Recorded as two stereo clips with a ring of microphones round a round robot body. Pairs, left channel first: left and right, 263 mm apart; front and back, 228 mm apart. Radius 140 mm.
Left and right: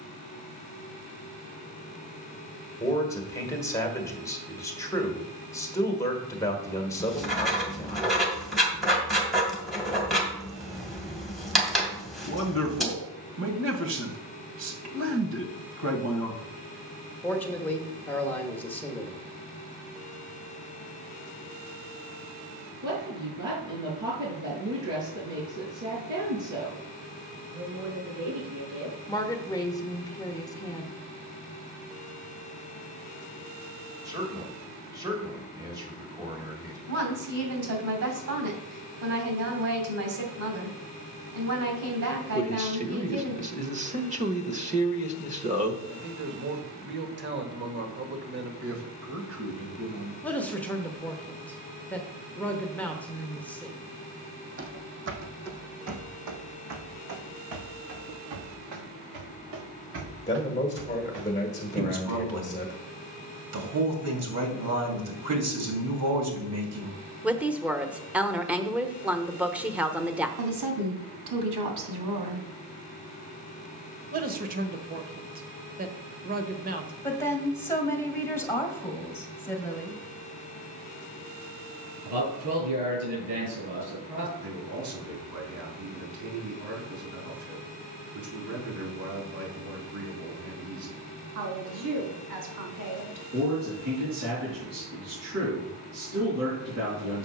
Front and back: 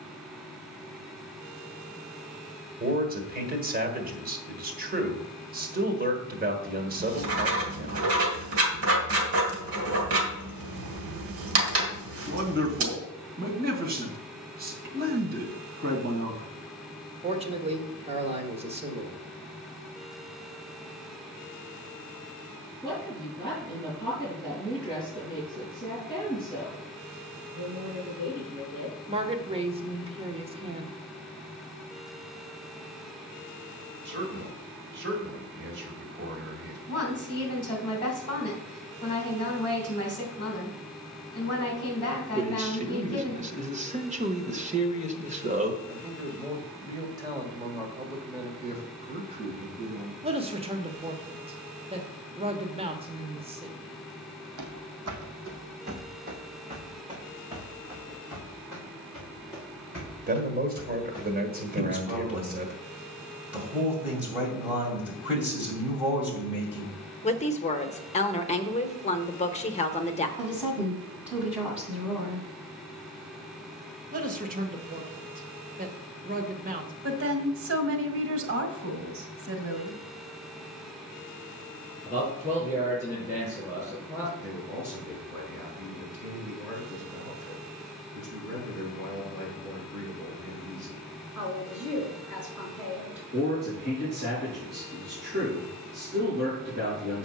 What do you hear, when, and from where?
2.8 s a man speaking: 165° left, 1.6 m
7.0 s writing: straight behind, 2.0 m
12.3 s a man speaking: 130° right, 2 m
17.2 s a man speaking: 165° left, 1.4 m
22.8 s a woman speaking: 110° right, 5 m
27.5 s a woman speaking: 105° right, 3.5 m
29.1 s a woman speaking: 150° left, 1.1 m
34.0 s a man speaking: 165° right, 2 m
36.9 s a woman speaking: 70° right, 3 m
42.4 s a man speaking: 140° right, 1.1 m
45.9 s a man speaking: 115° right, 1.5 m
48.6 s a man speaking: 115° right, 1.9 m
50.2 s a man speaking: 165° left, 1.0 m
54.6 s running footsteps: 150° right, 1.3 m; by 61.3 s 80° right, 4 m
60.3 s a man speaking: 160° left, 1.5 m
61.8 s a man speaking: 95° right, 2.5 m
67.2 s a woman speaking: 10° right, 0.9 m
70.4 s a woman speaking: 95° right, 2.5 m
74.1 s a man speaking: 140° right, 1.3 m
77.0 s a woman speaking: 170° left, 1.8 m
82.0 s a man speaking: 65° right, 5 m
84.4 s a man speaking: 100° right, 5 m
91.3 s a woman speaking: 95° right, 4 m
93.3 s a man speaking: 115° right, 4.5 m